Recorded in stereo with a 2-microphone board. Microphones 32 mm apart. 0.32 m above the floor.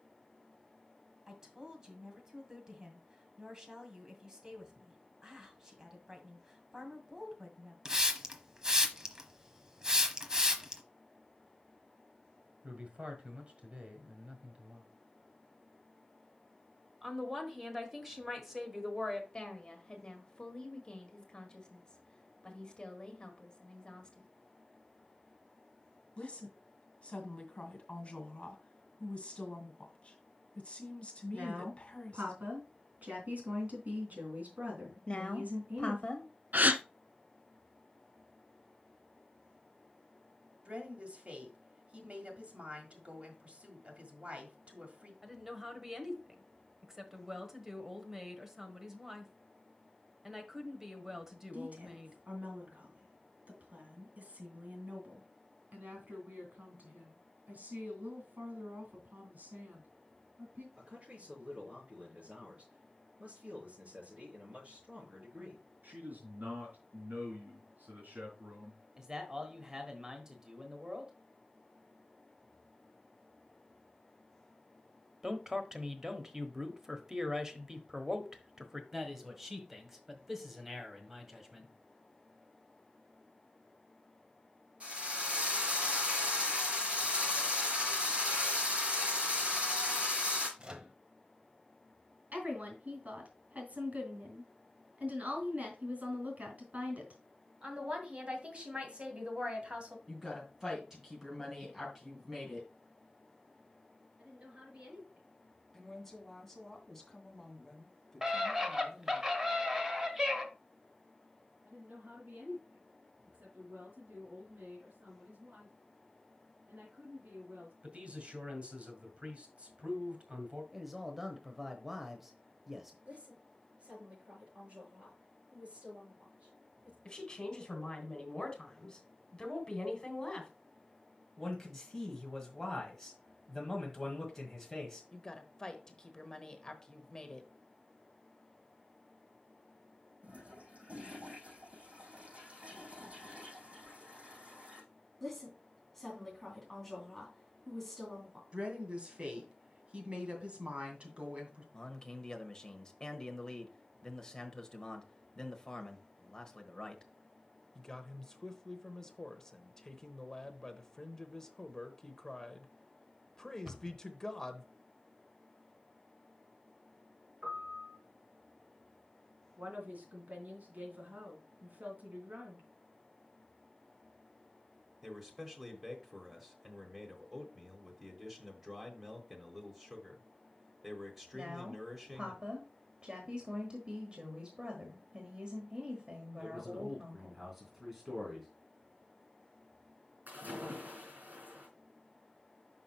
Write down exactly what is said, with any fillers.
I told you never to allude to him, nor shall you if you stay with me. Ah, she added, brightening, Farmer Boldwood knows. It would be far too much today and nothing tomorrow. On the one hand, I think she might save you the worry of... Faria had now fully regained his consciousness, but he still lay helpless and exhausted. Listen, suddenly cried Enjolras, who was still on the watch. It seems to me now, that Paris... Papa, Jappy's going to be Joey's brother. Now, he isn't Papa... Dreading this fate, he made up his mind to go in pursuit of his wife to a free... I didn't know how to be anything, except a well-to-do old maid or somebody's wife. And I couldn't be a well-to-do old maid. Are melancholy. The plan is seemly and noble. And after we are come to him, I see a little farther off upon the sand. A country so little opulent as ours must feel this necessity in a much stronger degree. She does not know you, said the chaperone. Is that all you have in mind to do in the world? Don't talk to me, don't, you brute, for fear I should be provoked to freak. That is what she thinks, but this is an error in my judgment. Everyone, he thought, had some good in him, and in all he met he was on the lookout to find it. On the one hand, I think she might save you the worry of household... You've got to fight to keep your money after you've made it. I didn't know how to be anything. And when Sir Lancelot was come among them, the king and the I didn't know how to be anything, except a well-to-do old maid or somebody's wife. And I couldn't be a well... But these assurances of the priests proved unfortunate. It is all done to provide wives. Yes. Listen, suddenly cried Enjolras, who was still on the watch. If she changes her mind many more times, there won't be anything left. One could see he was wise, the moment one looked in his face. You've got to fight to keep your money after you've made it. Listen, suddenly cried Enjolras, who was still on the watch. Dreading this fate, he made up his mind to go and... On came the other machines, Andy in the lead, then the Santos Dumont, then the Farman, and lastly the Wright. He got him swiftly from his horse, and taking the lad by the fringe of his hauberk, he cried, Praise be to God! One of his companions gave a howl and fell to the ground. They were specially baked for us and were made of oatmeal with the addition of dried milk and a little sugar. They were extremely now, nourishing. Papa, Jappy's going to be Joey's brother, and he isn't anything but our old uncle. It was an old greenhouse of three stories.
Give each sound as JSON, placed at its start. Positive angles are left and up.
{"t": 1.3, "sound": "a woman speaking", "side_deg": -25, "distance_m": 2.0}
{"t": 7.8, "sound": "a hiss", "side_deg": -20, "distance_m": 0.9}
{"t": 12.6, "sound": "a man speaking", "side_deg": -40, "distance_m": 1.8}
{"t": 17.0, "sound": "a woman speaking", "side_deg": -10, "distance_m": 1.2}
{"t": 19.3, "sound": "a woman speaking", "side_deg": 30, "distance_m": 1.6}
{"t": 26.2, "sound": "a woman speaking", "side_deg": 35, "distance_m": 2.0}
{"t": 31.3, "sound": "a woman speaking", "side_deg": -60, "distance_m": 3.5}
{"t": 35.1, "sound": "a woman speaking", "side_deg": 35, "distance_m": 1.1}
{"t": 36.5, "sound": "a gasp", "side_deg": -70, "distance_m": 0.7}
{"t": 40.6, "sound": "a woman speaking", "side_deg": -45, "distance_m": 1.8}
{"t": 45.2, "sound": "a woman speaking", "side_deg": -15, "distance_m": 1.4}
{"t": 51.5, "sound": "a woman speaking", "side_deg": -60, "distance_m": 2.5}
{"t": 55.7, "sound": "a woman speaking", "side_deg": -60, "distance_m": 3.0}
{"t": 60.8, "sound": "a man speaking", "side_deg": -40, "distance_m": 5.0}
{"t": 65.8, "sound": "a man speaking", "side_deg": -70, "distance_m": 4.0}
{"t": 69.0, "sound": "a man speaking", "side_deg": -20, "distance_m": 1.3}
{"t": 75.2, "sound": "a man speaking", "side_deg": -15, "distance_m": 1.0}
{"t": 78.9, "sound": "a man speaking", "side_deg": -10, "distance_m": 1.7}
{"t": 84.8, "sound": "a drill", "side_deg": -45, "distance_m": 4.5}
{"t": 90.6, "sound": "a microwave", "side_deg": -30, "distance_m": 1.1}
{"t": 92.3, "sound": "a woman speaking", "side_deg": -55, "distance_m": 3.0}
{"t": 97.6, "sound": "a woman speaking", "side_deg": -40, "distance_m": 2.0}
{"t": 100.1, "sound": "a woman speaking", "side_deg": -15, "distance_m": 2.5}
{"t": 104.2, "sound": "a woman speaking", "side_deg": -35, "distance_m": 5.0}
{"t": 105.7, "sound": "a woman speaking", "side_deg": 5, "distance_m": 2.5}
{"t": 108.2, "sound": "a scream", "side_deg": -15, "distance_m": 1.3}
{"t": 111.7, "sound": "a woman speaking", "side_deg": -60, "distance_m": 3.5}
{"t": 117.8, "sound": "a man speaking", "side_deg": -40, "distance_m": 2.0}
{"t": 120.7, "sound": "a man speaking", "side_deg": -10, "distance_m": 1.0}
{"t": 123.0, "sound": "a woman speaking", "side_deg": -50, "distance_m": 5.5}
{"t": 127.0, "sound": "a woman speaking", "side_deg": 25, "distance_m": 2.5}
{"t": 131.4, "sound": "a man speaking", "side_deg": 5, "distance_m": 1.6}
{"t": 135.1, "sound": "a woman speaking", "side_deg": 20, "distance_m": 1.1}
{"t": 140.2, "sound": "a toilet flushing", "side_deg": -50, "distance_m": 5.5}
{"t": 145.2, "sound": "a woman speaking", "side_deg": 5, "distance_m": 3.0}
{"t": 148.5, "sound": "a woman speaking", "side_deg": -40, "distance_m": 2.5}
{"t": 151.7, "sound": "a man speaking", "side_deg": 20, "distance_m": 1.2}
{"t": 157.8, "sound": "a man speaking", "side_deg": 20, "distance_m": 0.8}
{"t": 163.7, "sound": "a cupboard door", "side_deg": -35, "distance_m": 1.2}
{"t": 167.4, "sound": "a piano", "side_deg": -65, "distance_m": 2.5}
{"t": 169.6, "sound": "a woman speaking", "side_deg": -65, "distance_m": 2.5}
{"t": 175.0, "sound": "a man speaking", "side_deg": -5, "distance_m": 1.2}
{"t": 181.3, "sound": "a woman speaking", "side_deg": -30, "distance_m": 1.6}
{"t": 186.4, "sound": "a man speaking", "side_deg": -10, "distance_m": 3.0}
{"t": 190.3, "sound": "a splash", "side_deg": -65, "distance_m": 3.5}